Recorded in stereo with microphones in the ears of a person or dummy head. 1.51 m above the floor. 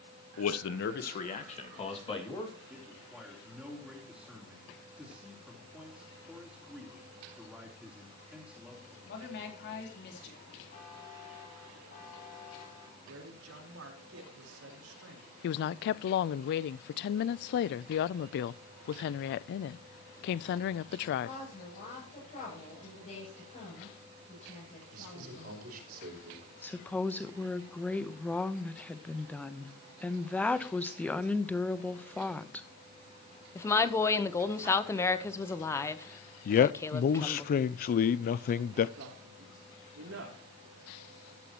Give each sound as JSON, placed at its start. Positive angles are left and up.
{"t": 0.4, "sound": "a man speaking", "side_deg": 80, "distance_m": 0.9}
{"t": 2.7, "sound": "a man speaking", "side_deg": 0, "distance_m": 3.5}
{"t": 9.1, "sound": "a woman speaking", "side_deg": 60, "distance_m": 4.0}
{"t": 10.7, "sound": "a buzzer", "side_deg": 50, "distance_m": 7.0}
{"t": 13.1, "sound": "a man speaking", "side_deg": -85, "distance_m": 4.5}
{"t": 15.4, "sound": "a woman speaking", "side_deg": 55, "distance_m": 0.5}
{"t": 21.2, "sound": "a woman speaking", "side_deg": 35, "distance_m": 8.0}
{"t": 24.9, "sound": "a man speaking", "side_deg": -50, "distance_m": 6.0}
{"t": 26.6, "sound": "a woman speaking", "side_deg": 5, "distance_m": 1.0}
{"t": 33.5, "sound": "a woman speaking", "side_deg": 15, "distance_m": 1.0}
{"t": 36.5, "sound": "a man speaking", "side_deg": 45, "distance_m": 0.5}
{"t": 39.0, "sound": "a man speaking", "side_deg": -70, "distance_m": 3.5}